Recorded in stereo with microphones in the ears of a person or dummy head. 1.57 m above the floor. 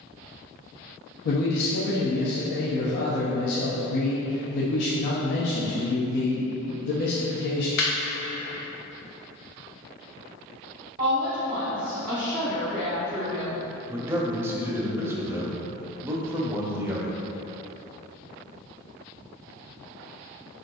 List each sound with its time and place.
1.2 s a man speaking: 60° left (ahead or behind), 0.6 m
7.8 s laughter: 50° left (ahead or behind), 0.6 m
11.0 s a woman speaking: 35° right (ahead or behind), 1.8 m
13.9 s a man speaking: 20° right (ahead or behind), 0.6 m